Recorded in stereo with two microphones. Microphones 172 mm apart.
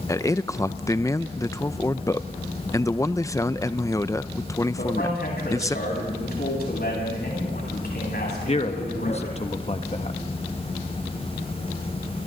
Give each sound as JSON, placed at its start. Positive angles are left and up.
{"t": 0.1, "sound": "a man speaking", "side_deg": 20, "distance_m": 0.6}
{"t": 4.8, "sound": "a man speaking", "side_deg": 65, "distance_m": 9.0}
{"t": 8.5, "sound": "a man speaking", "side_deg": 40, "distance_m": 1.3}